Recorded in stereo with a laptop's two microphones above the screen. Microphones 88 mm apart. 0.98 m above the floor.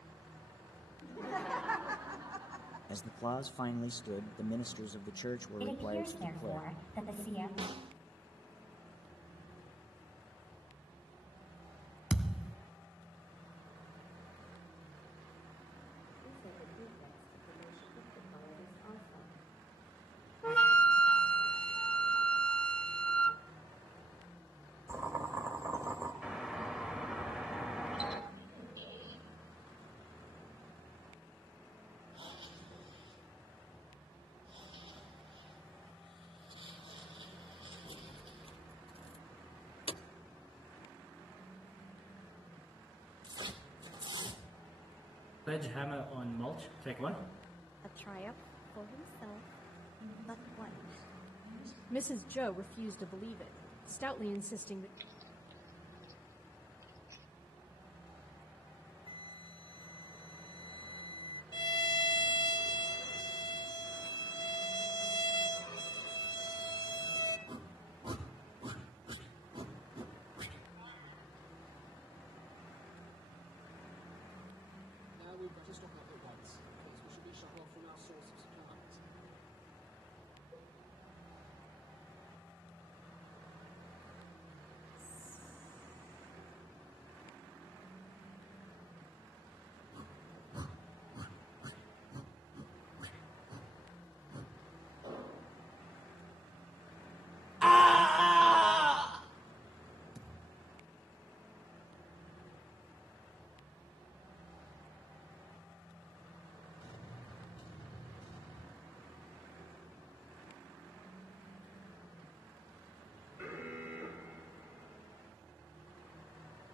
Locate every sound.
1.0 s laughter: 45° left (ahead or behind), 1.1 m; by 2.8 s 60° right (ahead or behind), 2 m
2.9 s a man speaking: 45° left (ahead or behind), 0.6 m
5.6 s a woman speaking: 15° left (ahead or behind), 9 m
7.6 s a snare drum: 65° right (ahead or behind), 0.5 m
12.1 s a thud: 5° right (ahead or behind), 1.2 m
16.2 s a woman speaking: 40° left (ahead or behind), 3.5 m
20.4 s a flute: 15° left (ahead or behind), 1.6 m
24.9 s boiling: 30° right (ahead or behind), 4 m
26.2 s a doorbell: 10° right (ahead or behind), 5.5 m
28.3 s a squeak: 35° right (ahead or behind), 3.5 m
32.1 s breathing: 70° right (ahead or behind), 5 m
37.9 s keys jangling: 80° left, 0.6 m
43.2 s tearing paper: 60° right (ahead or behind), 2.5 m
45.5 s hammering: centre (ahead or behind), 4 m
47.8 s a woman speaking: 15° left (ahead or behind), 0.6 m
50.0 s a woman speaking: 85° right, 8.5 m
51.9 s a woman speaking: 15° left (ahead or behind), 0.6 m
55.0 s keys jangling: 30° right (ahead or behind), 0.8 m
59.1 s a flute: 75° left (ahead or behind), 0.9 m
61.5 s a violin: 55° left (ahead or behind), 2.5 m
67.5 s a whoosh: 75° right (ahead or behind), 3 m
70.7 s a cat meowing: 70° right (ahead or behind), 4 m
75.2 s a man speaking: 80° right, 2.5 m
80.5 s a cowbell: 20° right (ahead or behind), 5.5 m
85.0 s whispering: 25° left (ahead or behind), 1.7 m
89.9 s a whoosh: 50° right (ahead or behind), 2.5 m
95.0 s an explosion: 50° right (ahead or behind), 9 m
97.6 s a scream: 5° right (ahead or behind), 1.4 m
100.2 s a thud: centre (ahead or behind), 4.5 m
106.8 s an explosion: 75° left (ahead or behind), 2.5 m
113.4 s an alarm: 20° right (ahead or behind), 7.5 m